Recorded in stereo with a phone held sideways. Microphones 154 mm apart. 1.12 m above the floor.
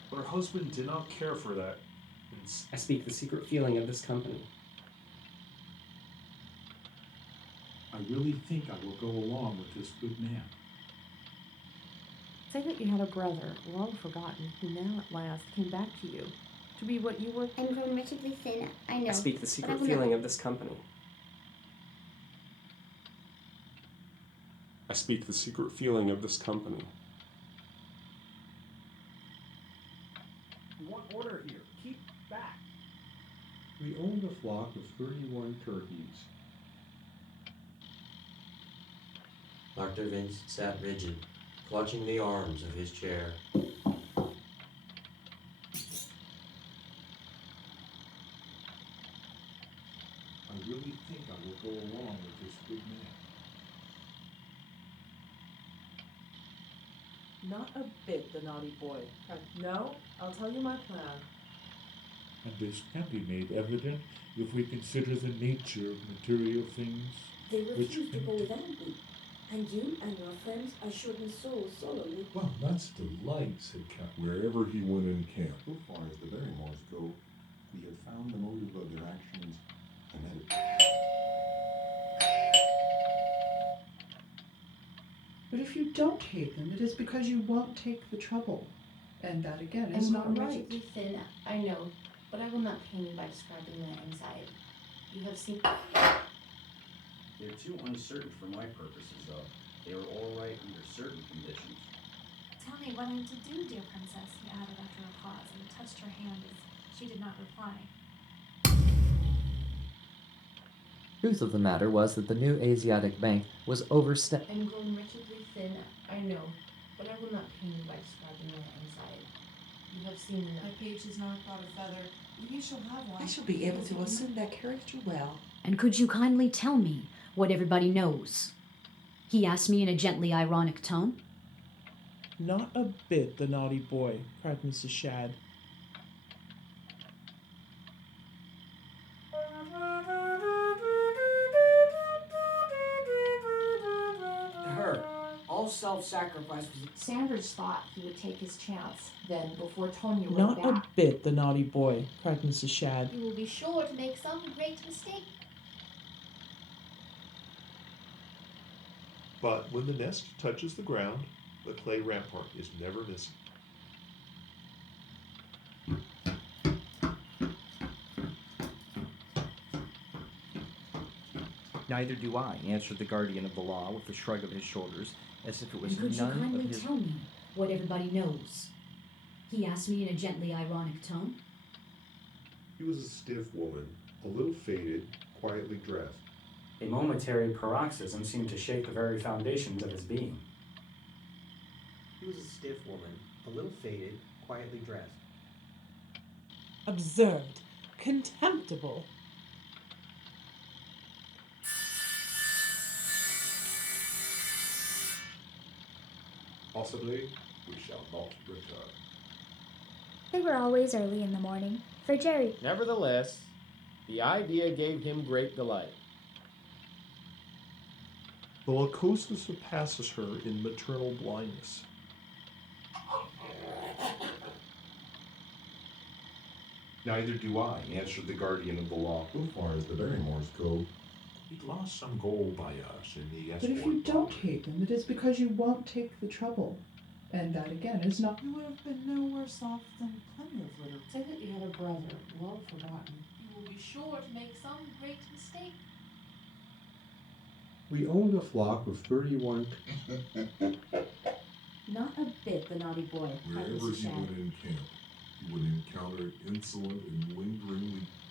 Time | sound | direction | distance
0.1 | a man speaking | 40° right (ahead or behind) | 1.3 m
2.7 | a man speaking | 85° left | 0.6 m
7.9 | a man speaking | 5° right (ahead or behind) | 1.8 m
12.5 | a woman speaking | 10° left (ahead or behind) | 0.5 m
17.6 | a woman speaking | 70° left (ahead or behind) | 0.7 m
19.1 | a man speaking | 15° left (ahead or behind) | 0.7 m
24.9 | a man speaking | 35° right (ahead or behind) | 0.6 m
30.8 | a man speaking | 40° right (ahead or behind) | 1.0 m
33.8 | a man speaking | 40° right (ahead or behind) | 1.1 m
39.8 | a man speaking | 30° right (ahead or behind) | 3 m
43.5 | knocking | 45° left (ahead or behind) | 0.6 m
45.7 | a clunk | 25° left (ahead or behind) | 0.9 m
50.5 | a man speaking | 25° left (ahead or behind) | 1.7 m
57.4 | a woman speaking | 5° right (ahead or behind) | 1.8 m
59.5 | a woman speaking | 35° right (ahead or behind) | 1.5 m
62.4 | a man speaking | 65° right (ahead or behind) | 0.9 m
67.5 | a woman speaking | 40° right (ahead or behind) | 3 m
72.3 | a man speaking | 35° right (ahead or behind) | 3 m
74.2 | a man speaking | 50° right (ahead or behind) | 0.7 m
75.7 | a man speaking | 55° right (ahead or behind) | 1.3 m
80.5 | a doorbell | 65° right (ahead or behind) | 1.5 m
85.5 | a woman speaking | 80° right | 1.5 m
89.9 | a woman speaking | 50° right (ahead or behind) | 2.5 m
95.6 | dishes clattering | 60° right (ahead or behind) | 1.9 m
97.4 | a man speaking | 20° right (ahead or behind) | 2 m
102.6 | a woman speaking | centre (ahead or behind) | 2.5 m
108.6 | a thud | 60° right (ahead or behind) | 0.8 m
111.2 | a man speaking | 30° right (ahead or behind) | 0.5 m
114.5 | a woman speaking | 85° right | 2 m
120.6 | a woman speaking | 35° right (ahead or behind) | 3 m
123.2 | a woman speaking | 70° right (ahead or behind) | 1.1 m
125.6 | a woman speaking | 5° left (ahead or behind) | 0.7 m
132.4 | a woman speaking | 60° left (ahead or behind) | 0.5 m
139.3 | a flute | 15° right (ahead or behind) | 1.1 m
144.6 | a man speaking | 15° left (ahead or behind) | 2 m
146.9 | a woman speaking | 35° right (ahead or behind) | 1.4 m
150.3 | a woman speaking | 45° left (ahead or behind) | 0.5 m
153.1 | a woman speaking | 60° right (ahead or behind) | 1.3 m
159.4 | a man speaking | 50° left (ahead or behind) | 0.8 m
165.9 | running footsteps | 40° left (ahead or behind) | 1.4 m
171.9 | a man speaking | 15° right (ahead or behind) | 0.5 m
175.8 | a woman speaking | 45° left (ahead or behind) | 1.1 m
182.8 | a man speaking | 65° right (ahead or behind) | 1.3 m
186.8 | a man speaking | 15° left (ahead or behind) | 1.6 m
192.2 | a man speaking | 25° right (ahead or behind) | 1.7 m
196.9 | a woman speaking | 45° right (ahead or behind) | 0.6 m
201.6 | sawing | 15° right (ahead or behind) | 1.3 m
206.7 | a man speaking | 20° right (ahead or behind) | 1.7 m
210.3 | a woman speaking | 15° left (ahead or behind) | 0.6 m
212.6 | a man speaking | 30° left (ahead or behind) | 0.5 m
218.7 | a man speaking | 15° left (ahead or behind) | 0.5 m
222.9 | a zipper | 40° right (ahead or behind) | 2.5 m
227.0 | a man speaking | 10° right (ahead or behind) | 1.9 m
229.3 | a man speaking | 40° right (ahead or behind) | 3 m
231.5 | a man speaking | 25° left (ahead or behind) | 1.3 m
233.6 | a woman speaking | 70° right (ahead or behind) | 1.1 m
238.4 | a woman speaking | 25° left (ahead or behind) | 1.7 m
241.1 | a woman speaking | 35° right (ahead or behind) | 3 m
243.4 | a woman speaking | 45° right (ahead or behind) | 3 m
247.9 | a man speaking | 30° right (ahead or behind) | 1.2 m
249.9 | laughter | 60° right (ahead or behind) | 2 m
251.9 | a woman speaking | 20° left (ahead or behind) | 1.9 m
253.4 | a man speaking | 20° right (ahead or behind) | 2.5 m